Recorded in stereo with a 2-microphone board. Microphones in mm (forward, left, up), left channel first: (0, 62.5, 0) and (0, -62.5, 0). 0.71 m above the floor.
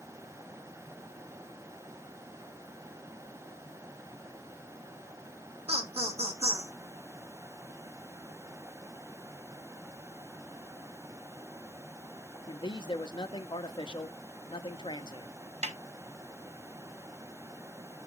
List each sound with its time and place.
5.7 s laughter: 50° right (ahead or behind), 1.7 m
12.5 s a man speaking: 40° left (ahead or behind), 0.8 m
15.6 s a snare drum: 60° right (ahead or behind), 1.0 m